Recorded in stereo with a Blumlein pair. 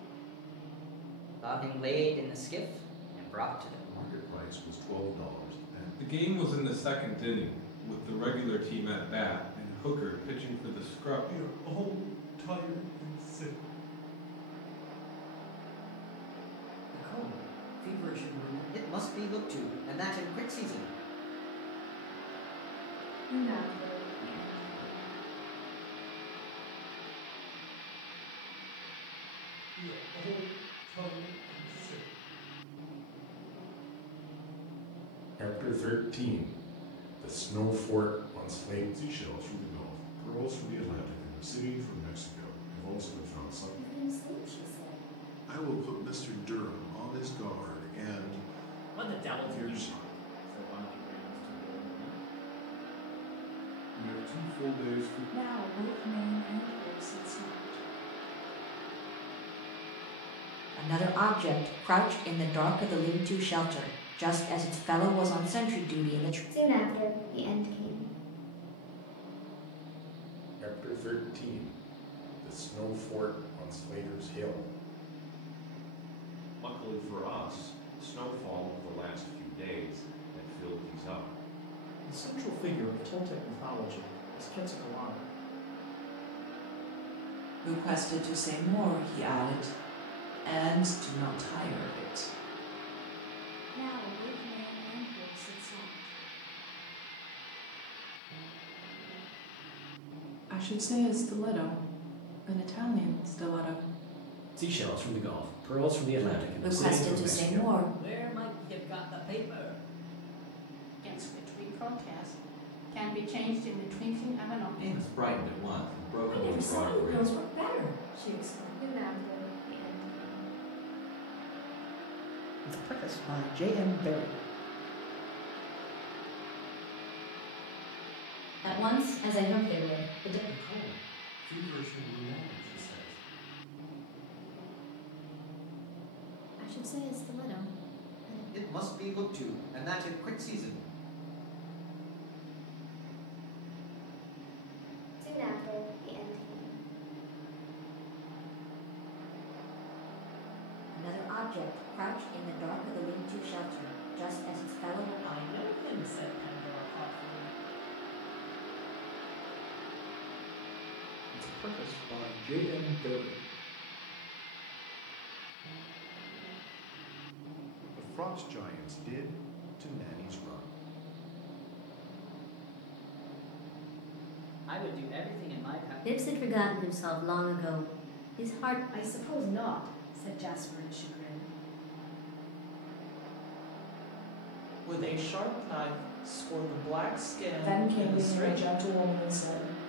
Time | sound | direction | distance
1.4 | a man speaking | 15° right | 0.8 m
3.9 | a man speaking | 65° left | 0.6 m
6.0 | a man speaking | 40° left | 0.8 m
11.3 | a man speaking | 5° right | 1.1 m
16.9 | a man speaking | 45° right | 0.6 m
18.7 | a man speaking | 15° left | 0.6 m
23.3 | a woman speaking | 5° right | 1.2 m
29.8 | a man speaking | 60° right | 0.8 m
35.4 | a man speaking | 10° right | 1.1 m
38.9 | a man speaking | 35° left | 0.8 m
43.8 | a woman speaking | 25° right | 1.0 m
45.5 | a man speaking | 5° right | 0.7 m
49.0 | a man speaking | 20° left | 0.8 m
54.0 | a man speaking | 50° left | 0.8 m
55.3 | a woman speaking | 30° left | 0.8 m
60.8 | a woman speaking | 5° left | 0.7 m
66.5 | a woman speaking | 60° left | 0.7 m
70.6 | a man speaking | 10° right | 1.0 m
76.6 | a man speaking | 10° left | 0.8 m
82.1 | a man speaking | 35° left | 0.6 m
87.6 | a woman speaking | 45° right | 0.9 m
93.8 | a woman speaking | 30° right | 0.6 m
100.5 | a woman speaking | 10° right | 0.7 m
104.6 | a man speaking | 35° right | 0.5 m
106.6 | a woman speaking | 45° right | 0.6 m
107.9 | a man speaking | 25° left | 0.8 m
111.0 | a woman speaking | 10° right | 1.1 m
114.8 | a man speaking | 55° left | 0.6 m
116.3 | a woman speaking | 65° left | 0.6 m
118.8 | a woman speaking | 50° right | 0.6 m
122.7 | a man speaking | 5° left | 0.5 m
128.6 | a woman speaking | 60° left | 0.7 m
130.5 | a man speaking | 65° left | 0.6 m
136.6 | a woman speaking | 25° left | 0.5 m
138.5 | a man speaking | 30° right | 0.9 m
145.2 | a woman speaking | 10° right | 1.0 m
150.9 | a woman speaking | 30° right | 0.6 m
155.2 | a woman speaking | 65° left | 0.6 m
161.3 | a man speaking | 20° right | 0.8 m
167.8 | a man speaking | 20° right | 0.5 m
174.7 | a man speaking | 10° right | 0.5 m
176.1 | a woman speaking | 35° left | 0.6 m
178.9 | a woman speaking | 20° left | 0.6 m
184.9 | a woman speaking | 15° right | 0.9 m
187.6 | a woman speaking | 65° left | 0.7 m